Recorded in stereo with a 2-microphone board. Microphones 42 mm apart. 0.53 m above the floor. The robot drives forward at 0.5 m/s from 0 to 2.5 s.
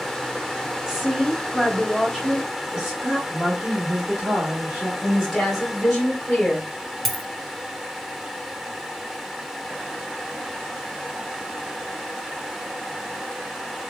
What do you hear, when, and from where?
0.9 s a woman speaking: 15° right (ahead or behind), 0.8 m
3.3 s a woman speaking: 25° right (ahead or behind), 1.1 m
5.0 s a woman speaking: centre (ahead or behind), 1.8 m
7.0 s a dropped coin: 5° left (ahead or behind), 0.7 m